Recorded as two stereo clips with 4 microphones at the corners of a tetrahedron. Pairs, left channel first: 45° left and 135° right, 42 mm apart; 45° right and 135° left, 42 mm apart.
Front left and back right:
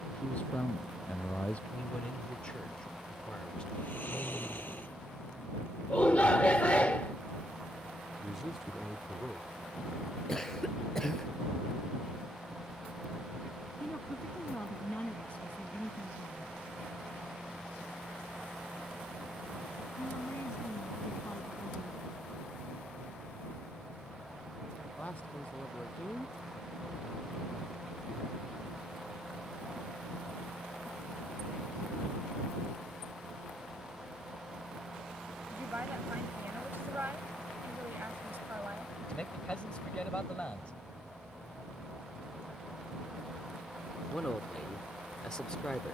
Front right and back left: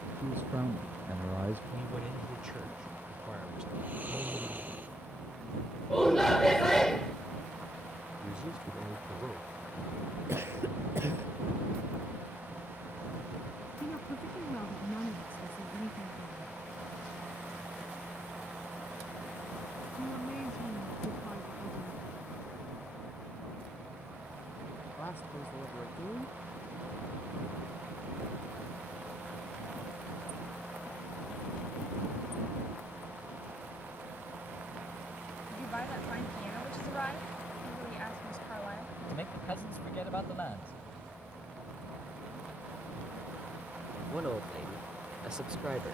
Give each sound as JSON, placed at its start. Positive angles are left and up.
{"t": 0.1, "sound": "a man speaking", "azimuth_deg": 100}
{"t": 1.7, "sound": "a man speaking", "azimuth_deg": 80}
{"t": 3.7, "sound": "snoring", "azimuth_deg": 85}
{"t": 5.9, "sound": "a shout", "azimuth_deg": 30}
{"t": 8.2, "sound": "a man speaking", "azimuth_deg": 140}
{"t": 10.3, "sound": "a cough", "azimuth_deg": 125}
{"t": 13.8, "sound": "a woman speaking", "azimuth_deg": -10}
{"t": 20.0, "sound": "a woman speaking", "azimuth_deg": 35}
{"t": 25.0, "sound": "a man speaking", "azimuth_deg": -10}
{"t": 35.5, "sound": "a woman speaking", "azimuth_deg": -105}
{"t": 39.1, "sound": "a man speaking", "azimuth_deg": -15}
{"t": 44.1, "sound": "a man speaking", "azimuth_deg": 90}